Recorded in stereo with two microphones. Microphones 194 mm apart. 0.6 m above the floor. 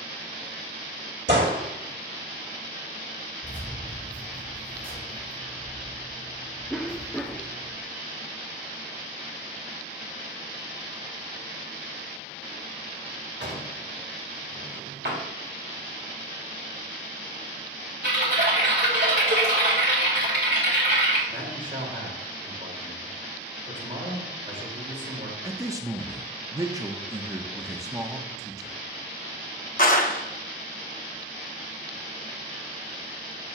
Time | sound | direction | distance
1.3 | a gunshot | 60° right (ahead or behind) | 2 m
3.4 | keys jangling | 10° left (ahead or behind) | 3 m
6.7 | a cough | centre (ahead or behind) | 0.7 m
13.4 | a drawer | 65° right (ahead or behind) | 1.5 m
18.0 | typing on a keyboard | 60° right (ahead or behind) | 2.5 m
21.3 | a man speaking | 40° right (ahead or behind) | 2.5 m
25.4 | a man speaking | 15° right (ahead or behind) | 0.6 m
29.8 | a clap | 45° left (ahead or behind) | 0.8 m